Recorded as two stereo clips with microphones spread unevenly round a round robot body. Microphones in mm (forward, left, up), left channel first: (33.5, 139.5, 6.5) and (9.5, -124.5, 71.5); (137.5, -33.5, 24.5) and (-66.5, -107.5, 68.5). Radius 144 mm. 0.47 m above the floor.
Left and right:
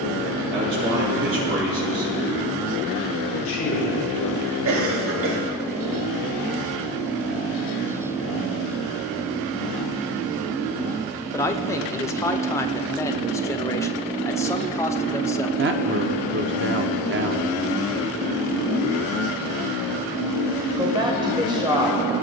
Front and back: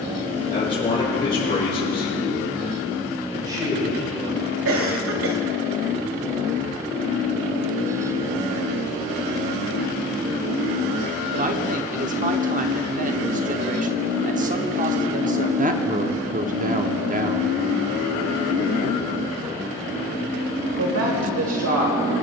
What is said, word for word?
That is one of his praises. But I think it is high time that men of this generation at some cost to themselves. That word goes down and down. Go back to the shop.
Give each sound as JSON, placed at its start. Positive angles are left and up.
{"t": 0.5, "sound": "a man speaking", "azimuth_deg": -35, "distance_m": 6.5}
{"t": 3.3, "sound": "a man speaking", "azimuth_deg": 120, "distance_m": 6.5}
{"t": 4.7, "sound": "a cough", "azimuth_deg": -140, "distance_m": 2.5}
{"t": 11.3, "sound": "a man speaking", "azimuth_deg": 145, "distance_m": 1.0}
{"t": 15.6, "sound": "a man speaking", "azimuth_deg": -125, "distance_m": 1.1}
{"t": 20.8, "sound": "a woman speaking", "azimuth_deg": -175, "distance_m": 1.9}